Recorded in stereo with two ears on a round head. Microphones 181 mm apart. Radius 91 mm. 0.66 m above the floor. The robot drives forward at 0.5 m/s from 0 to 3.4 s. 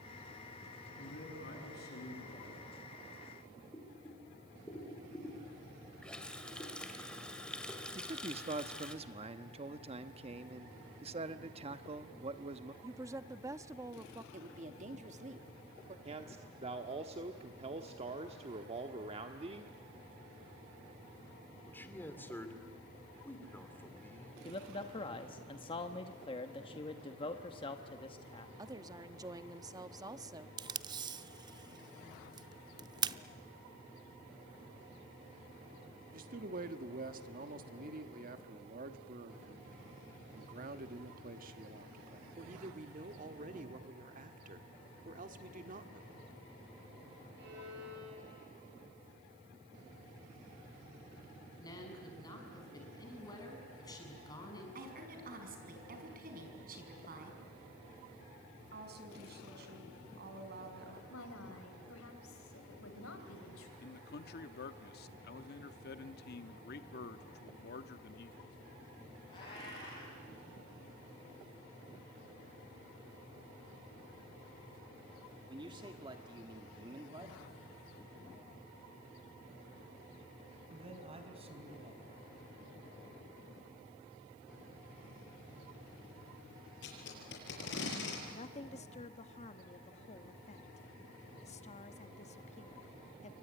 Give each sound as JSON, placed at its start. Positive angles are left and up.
{"t": 1.0, "sound": "a man speaking", "side_deg": 55, "distance_m": 8.0}
{"t": 3.7, "sound": "boiling", "side_deg": 15, "distance_m": 7.0}
{"t": 6.0, "sound": "a running tap", "side_deg": 5, "distance_m": 2.0}
{"t": 8.0, "sound": "a man speaking", "side_deg": -30, "distance_m": 0.9}
{"t": 12.8, "sound": "a woman speaking", "side_deg": -15, "distance_m": 0.7}
{"t": 14.3, "sound": "a woman speaking", "side_deg": -35, "distance_m": 1.5}
{"t": 16.1, "sound": "a man speaking", "side_deg": -30, "distance_m": 1.2}
{"t": 21.6, "sound": "a man speaking", "side_deg": 10, "distance_m": 2.5}
{"t": 24.4, "sound": "a man speaking", "side_deg": 25, "distance_m": 1.1}
{"t": 28.6, "sound": "a woman speaking", "side_deg": -20, "distance_m": 1.0}
{"t": 30.6, "sound": "tape being pulled", "side_deg": -20, "distance_m": 0.6}
{"t": 36.1, "sound": "a man speaking", "side_deg": -45, "distance_m": 1.5}
{"t": 42.4, "sound": "a man speaking", "side_deg": -40, "distance_m": 1.6}
{"t": 47.4, "sound": "a violin", "side_deg": -55, "distance_m": 9.5}
{"t": 51.6, "sound": "a woman speaking", "side_deg": 20, "distance_m": 7.0}
{"t": 54.8, "sound": "a woman speaking", "side_deg": -45, "distance_m": 5.5}
{"t": 58.7, "sound": "a woman speaking", "side_deg": -55, "distance_m": 5.0}
{"t": 61.1, "sound": "a woman speaking", "side_deg": 70, "distance_m": 4.0}
{"t": 63.8, "sound": "a man speaking", "side_deg": 50, "distance_m": 0.9}
{"t": 69.3, "sound": "a cat meowing", "side_deg": 25, "distance_m": 9.0}
{"t": 75.5, "sound": "a man speaking", "side_deg": -25, "distance_m": 1.7}
{"t": 80.7, "sound": "a man speaking", "side_deg": -30, "distance_m": 4.5}
{"t": 86.8, "sound": "tape being pulled", "side_deg": 60, "distance_m": 6.5}
{"t": 88.3, "sound": "a woman speaking", "side_deg": 35, "distance_m": 1.1}